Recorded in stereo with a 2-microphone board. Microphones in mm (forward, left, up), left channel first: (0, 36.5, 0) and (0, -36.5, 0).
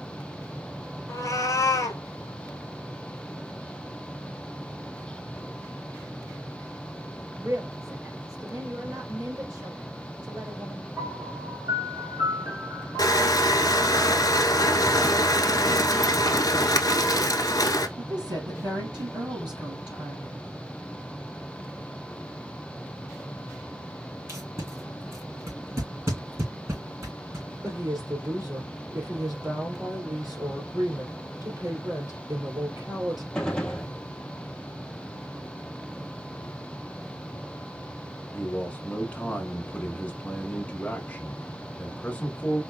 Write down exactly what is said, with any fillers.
Really, said Alice, but then you are not men but children to let a woman be born. People said that Barrington Erle was going to Ireland. But he is the loser if he is bound by lease or agreement to pay rent in the locality. He lost no time in putting his plan into action, and Crescent Fork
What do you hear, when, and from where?
1.1 s a cat meowing: 50° left (ahead or behind), 0.7 m
7.4 s a woman speaking: 45° right (ahead or behind), 2.5 m
11.0 s a piano: 55° right (ahead or behind), 2 m
13.0 s crushing: 60° left (ahead or behind), 0.8 m
18.0 s a woman speaking: 65° right (ahead or behind), 3.5 m
24.3 s tape being pulled: 40° right (ahead or behind), 2.5 m
27.6 s a woman speaking: 55° right (ahead or behind), 2.5 m
33.4 s a gunshot: 10° left (ahead or behind), 0.7 m
38.3 s a man speaking: 20° left (ahead or behind), 1.1 m